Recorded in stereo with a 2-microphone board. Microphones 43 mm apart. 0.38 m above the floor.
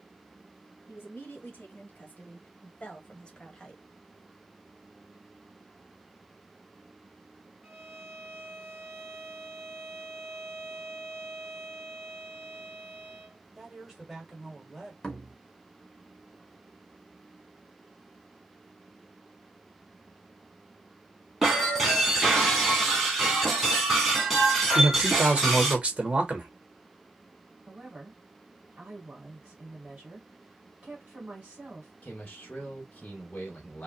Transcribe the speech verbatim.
He was immediately taken into custody and fell from his proud height. That here's the back of an old letter. We have two thousand more books than welcoming. However, I was, in a measure, kept for myself. Came a shrill, keen wailing loud.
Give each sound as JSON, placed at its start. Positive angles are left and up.
{"t": 0.9, "sound": "a woman speaking", "side_deg": 55, "distance_m": 1.6}
{"t": 7.6, "sound": "a violin", "side_deg": -20, "distance_m": 2.5}
{"t": 13.6, "sound": "a woman speaking", "side_deg": -10, "distance_m": 1.6}
{"t": 15.0, "sound": "knocking", "side_deg": 15, "distance_m": 1.2}
{"t": 21.4, "sound": "breaking glass", "side_deg": -10, "distance_m": 2.0}
{"t": 24.8, "sound": "a man speaking", "side_deg": -25, "distance_m": 1.2}
{"t": 27.7, "sound": "a woman speaking", "side_deg": -30, "distance_m": 2.5}
{"t": 32.0, "sound": "a man speaking", "side_deg": 35, "distance_m": 2.0}